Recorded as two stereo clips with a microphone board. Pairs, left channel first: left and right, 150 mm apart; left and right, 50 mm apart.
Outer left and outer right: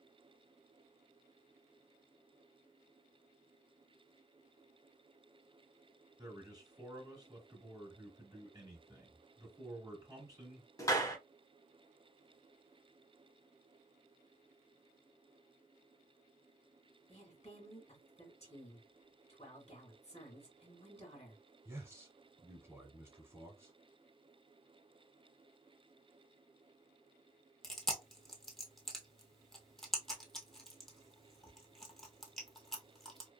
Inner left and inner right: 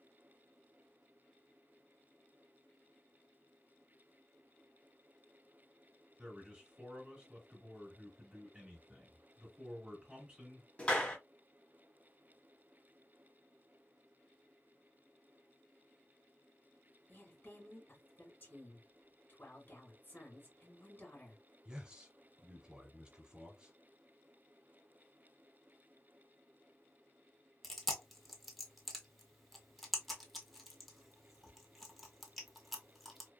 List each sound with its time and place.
6.2 s a man speaking: 25° right (ahead or behind), 1.7 m
10.8 s a clap: 20° left (ahead or behind), 1.0 m
17.1 s a woman speaking: 45° left (ahead or behind), 1.9 m
21.6 s a man speaking: 15° right (ahead or behind), 1.2 m
27.6 s chewing: 5° left (ahead or behind), 1.0 m